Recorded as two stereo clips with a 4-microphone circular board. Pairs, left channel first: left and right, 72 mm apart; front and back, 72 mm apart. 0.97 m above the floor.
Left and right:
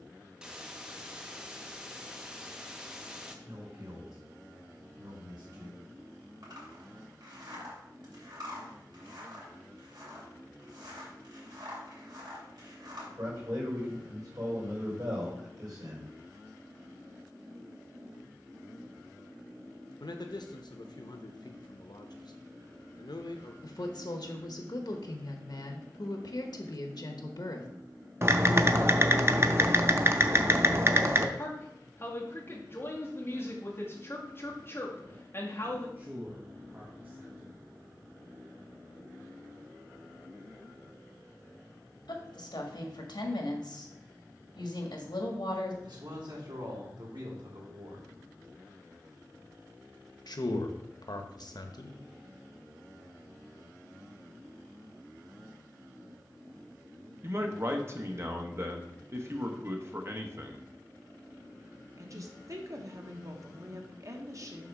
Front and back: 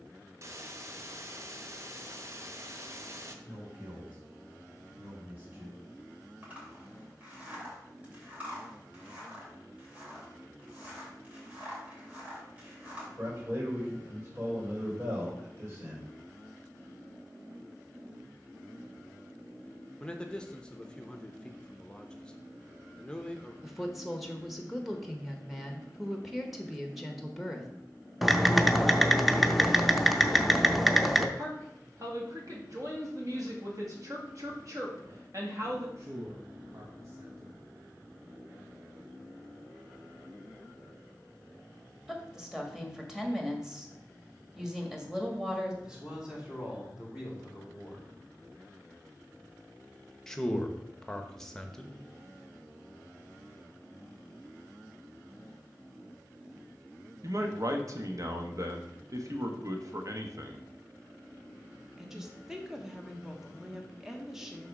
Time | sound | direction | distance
0.4 | a hiss | 165° right | 0.8 m
3.5 | a man speaking | 115° right | 4 m
6.4 | a zipper | 110° right | 2.5 m
13.2 | a man speaking | 130° right | 3.5 m
20.0 | a man speaking | 75° left | 0.7 m
23.6 | a woman speaking | 90° left | 1.0 m
28.2 | typing on a keyboard | 90° right | 0.6 m
31.4 | a woman speaking | 145° left | 1.9 m
36.0 | a man speaking | 145° right | 1.0 m
42.1 | a woman speaking | 95° left | 1.6 m
45.8 | a man speaking | 100° right | 3 m
50.3 | a man speaking | 85° left | 0.9 m
57.2 | a man speaking | 140° right | 0.9 m
62.0 | a woman speaking | 100° right | 1.1 m